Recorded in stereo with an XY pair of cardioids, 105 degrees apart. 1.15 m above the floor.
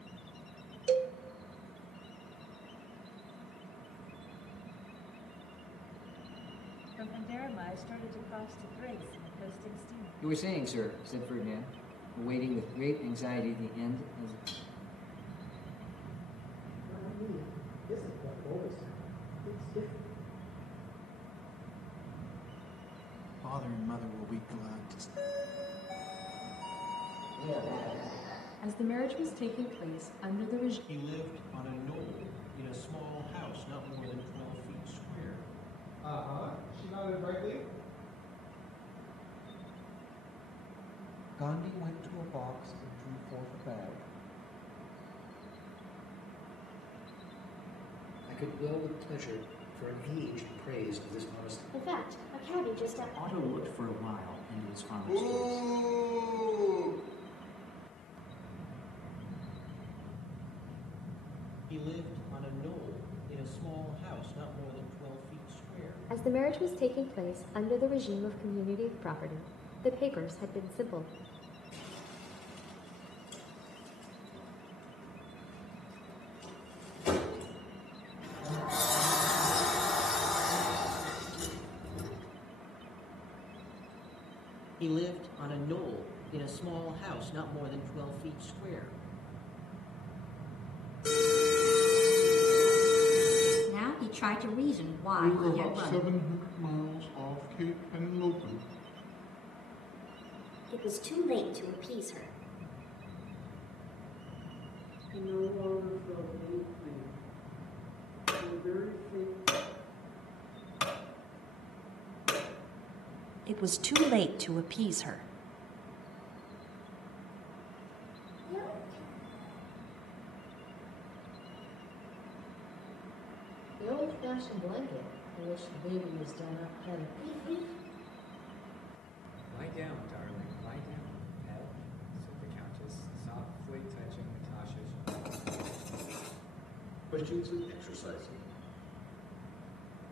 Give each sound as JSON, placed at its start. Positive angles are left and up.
{"t": 0.9, "sound": "a cowbell", "azimuth_deg": -55, "distance_m": 0.5}
{"t": 7.0, "sound": "a woman speaking", "azimuth_deg": 55, "distance_m": 1.1}
{"t": 10.2, "sound": "a man speaking", "azimuth_deg": 60, "distance_m": 1.7}
{"t": 14.5, "sound": "dishes clattering", "azimuth_deg": 65, "distance_m": 4.0}
{"t": 16.9, "sound": "a man speaking", "azimuth_deg": 65, "distance_m": 4.0}
{"t": 23.4, "sound": "a man speaking", "azimuth_deg": 50, "distance_m": 1.2}
{"t": 25.2, "sound": "a doorbell", "azimuth_deg": 65, "distance_m": 6.5}
{"t": 28.6, "sound": "a woman speaking", "azimuth_deg": 65, "distance_m": 2.0}
{"t": 30.9, "sound": "a man speaking", "azimuth_deg": 70, "distance_m": 2.0}
{"t": 36.0, "sound": "a woman speaking", "azimuth_deg": 65, "distance_m": 5.5}
{"t": 41.4, "sound": "a woman speaking", "azimuth_deg": 50, "distance_m": 1.0}
{"t": 48.3, "sound": "a man speaking", "azimuth_deg": 65, "distance_m": 4.5}
{"t": 51.7, "sound": "a woman speaking", "azimuth_deg": 65, "distance_m": 4.0}
{"t": 53.2, "sound": "a man speaking", "azimuth_deg": 65, "distance_m": 2.5}
{"t": 55.1, "sound": "a shout", "azimuth_deg": 70, "distance_m": 2.5}
{"t": 61.7, "sound": "a man speaking", "azimuth_deg": 65, "distance_m": 1.5}
{"t": 66.1, "sound": "a woman speaking", "azimuth_deg": 45, "distance_m": 0.6}
{"t": 71.7, "sound": "crumpling", "azimuth_deg": 70, "distance_m": 6.5}
{"t": 78.2, "sound": "a sliding door", "azimuth_deg": 55, "distance_m": 1.8}
{"t": 84.8, "sound": "a man speaking", "azimuth_deg": 55, "distance_m": 1.6}
{"t": 91.0, "sound": "an alarm", "azimuth_deg": 70, "distance_m": 4.0}
{"t": 93.7, "sound": "a woman speaking", "azimuth_deg": 65, "distance_m": 2.5}
{"t": 95.2, "sound": "a man speaking", "azimuth_deg": 65, "distance_m": 2.0}
{"t": 100.7, "sound": "a woman speaking", "azimuth_deg": 60, "distance_m": 3.0}
{"t": 105.1, "sound": "a woman speaking", "azimuth_deg": 70, "distance_m": 3.5}
{"t": 108.3, "sound": "a clunk", "azimuth_deg": 65, "distance_m": 3.0}
{"t": 113.5, "sound": "a woman speaking", "azimuth_deg": -60, "distance_m": 0.6}
{"t": 118.5, "sound": "a child speaking", "azimuth_deg": 60, "distance_m": 2.5}
{"t": 123.8, "sound": "a woman speaking", "azimuth_deg": 65, "distance_m": 5.5}
{"t": 127.2, "sound": "a child speaking", "azimuth_deg": 65, "distance_m": 2.5}
{"t": 129.5, "sound": "a man speaking", "azimuth_deg": 60, "distance_m": 2.5}
{"t": 135.1, "sound": "writing", "azimuth_deg": 65, "distance_m": 3.0}
{"t": 137.1, "sound": "a man speaking", "azimuth_deg": 70, "distance_m": 4.0}